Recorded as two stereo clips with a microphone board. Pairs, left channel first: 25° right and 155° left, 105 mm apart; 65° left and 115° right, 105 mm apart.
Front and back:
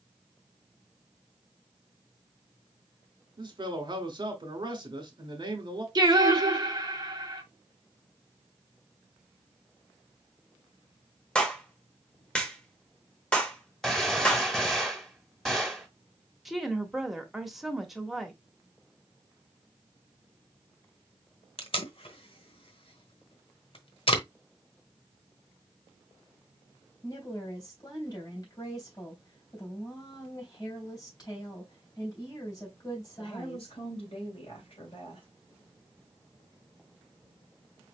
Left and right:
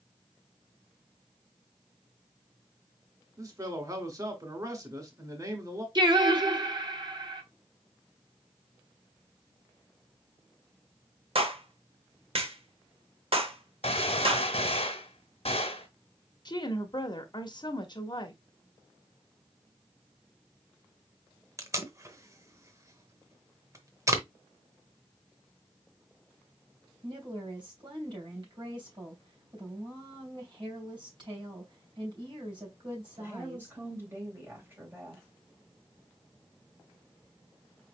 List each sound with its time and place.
3.4 s a man speaking: 165° right, 1.5 m
6.0 s singing: 155° right, 0.9 m
11.3 s a clap: 105° right, 1.2 m
13.8 s a gunshot: 65° left, 1.3 m
16.4 s a woman speaking: 70° left, 1.0 m
21.6 s tape being pulled: 55° right, 0.9 m
27.0 s a woman speaking: 75° right, 3.5 m
33.2 s a woman speaking: 50° right, 3 m